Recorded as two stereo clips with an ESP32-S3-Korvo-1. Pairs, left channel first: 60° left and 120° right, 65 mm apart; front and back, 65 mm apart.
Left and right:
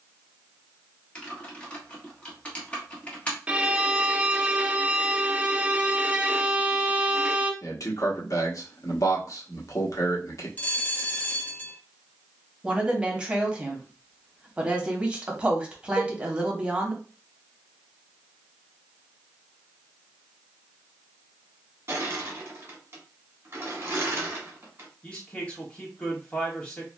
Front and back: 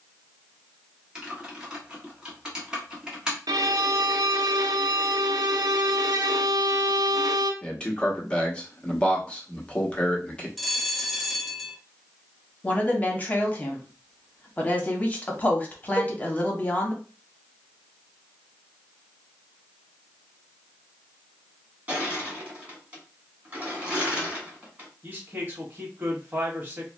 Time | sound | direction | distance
1.1 | typing on a keyboard | 110° left | 1.3 m
3.5 | a violin | 165° left | 0.5 m
7.6 | a man speaking | 70° left | 0.9 m
10.6 | a bell | 90° left | 0.5 m
12.6 | a woman speaking | 55° right | 0.9 m
16.0 | a cowbell | 165° right | 0.9 m
21.9 | crushing | 130° right | 1.3 m
25.0 | a man speaking | 125° left | 1.0 m